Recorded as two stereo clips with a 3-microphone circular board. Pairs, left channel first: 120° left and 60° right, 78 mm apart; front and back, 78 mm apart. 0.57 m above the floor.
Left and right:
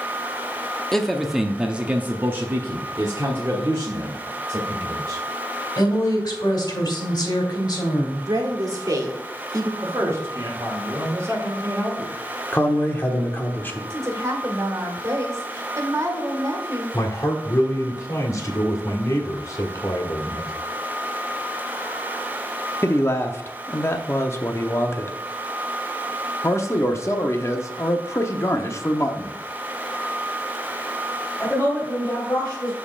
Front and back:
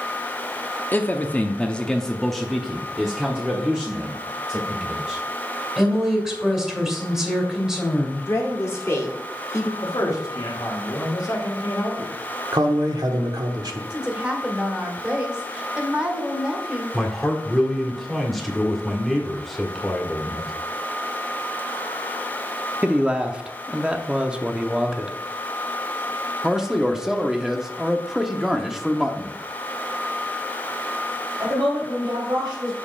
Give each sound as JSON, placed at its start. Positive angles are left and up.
{"t": 0.9, "sound": "a man speaking", "azimuth_deg": 40, "distance_m": 0.8}
{"t": 5.8, "sound": "a woman speaking", "azimuth_deg": 95, "distance_m": 1.6}
{"t": 8.3, "sound": "a woman speaking", "azimuth_deg": -40, "distance_m": 1.8}
{"t": 9.8, "sound": "a man speaking", "azimuth_deg": -20, "distance_m": 2.0}
{"t": 12.5, "sound": "a man speaking", "azimuth_deg": 180, "distance_m": 1.0}
{"t": 13.9, "sound": "a woman speaking", "azimuth_deg": -105, "distance_m": 1.8}
{"t": 16.9, "sound": "a man speaking", "azimuth_deg": 90, "distance_m": 1.5}
{"t": 22.8, "sound": "a man speaking", "azimuth_deg": 115, "distance_m": 0.7}
{"t": 26.4, "sound": "a man speaking", "azimuth_deg": 100, "distance_m": 0.8}
{"t": 31.4, "sound": "a woman speaking", "azimuth_deg": -170, "distance_m": 3.0}